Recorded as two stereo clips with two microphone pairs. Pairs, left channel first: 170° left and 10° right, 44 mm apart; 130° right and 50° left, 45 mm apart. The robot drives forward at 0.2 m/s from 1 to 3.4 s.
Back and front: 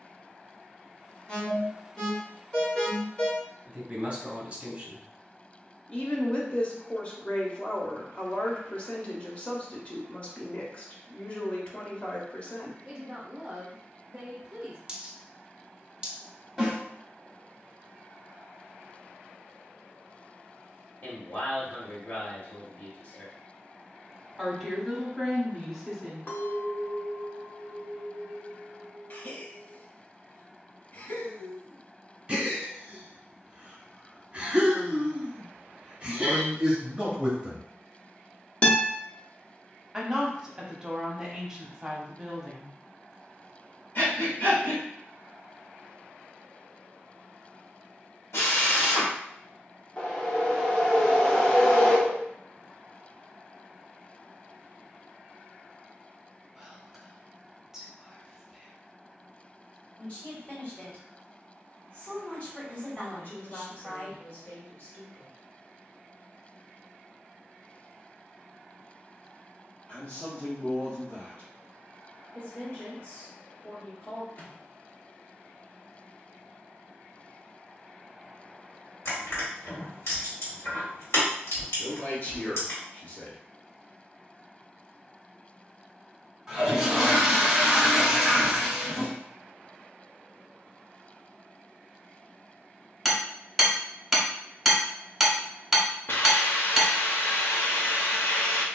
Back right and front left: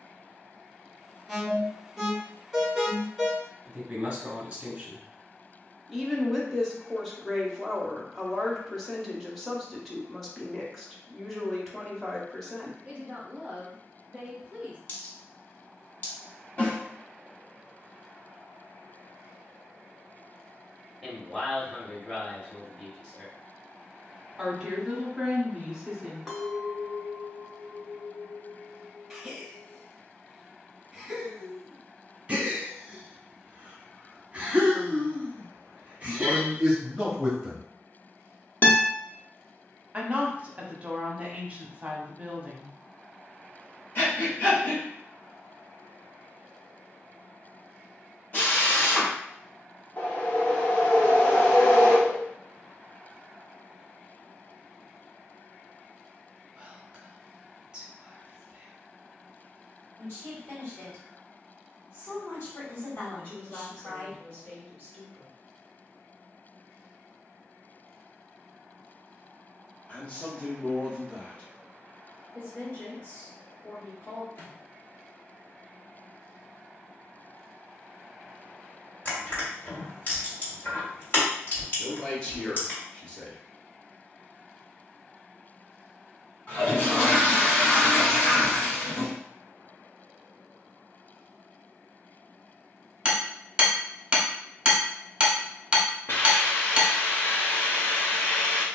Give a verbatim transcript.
I think we must draw a distinction. Even with this coarse gray flour, a large percentage of substitute must be mixed, usually twenty-five percent. They did not love, they pleased. And wild hunger drives will defeat you, sir. Our dear little grand niece is in. Lauren is not with them. I knocked at the door on the ancient side of the building. When she had finished it, "So much for Isabella," she cried. Was faint and stupid. And something more than that. His vengeance, for he called me. "No fights here," she said.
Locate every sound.
1.3 s an alarm: 130° left, 1.8 m; by 3.3 s 150° left, 1.9 m
3.6 s a man speaking: 10° left, 1.1 m
5.9 s a woman speaking: 150° left, 0.8 m
12.8 s a woman speaking: 45° left, 1.0 m
14.9 s a dropped coin: 80° right, 0.7 m
16.6 s a snare drum: 100° right, 1.6 m
21.0 s a man speaking: 165° left, 1.3 m
24.4 s a woman speaking: 105° left, 1.0 m
26.3 s a clink: 145° left, 0.7 m
29.1 s a gasp: 140° left, 0.8 m
32.3 s a gasp: 30° left, 1.0 m
36.0 s a man speaking: straight ahead, 1.2 m
38.6 s a guitar: 150° right, 0.6 m
39.9 s a woman speaking: 60° left, 0.7 m
44.0 s breathing: 165° right, 1.3 m
48.3 s a drill: 175° right, 0.9 m
50.0 s a whoosh: 135° right, 0.8 m
56.5 s whispering: 65° left, 0.7 m
60.0 s a woman speaking: 135° right, 1.7 m
63.2 s a woman speaking: 170° left, 1.3 m
69.9 s a man speaking: 165° right, 0.7 m
72.3 s a woman speaking: 160° right, 1.5 m
74.3 s a microwave: 160° right, 0.8 m
79.0 s crushing: 175° right, 1.4 m
81.8 s a man speaking: 170° left, 0.9 m
86.5 s a toilet flushing: 95° right, 1.5 m
93.0 s hammering: 75° left, 0.8 m
96.1 s a hiss: 165° right, 0.5 m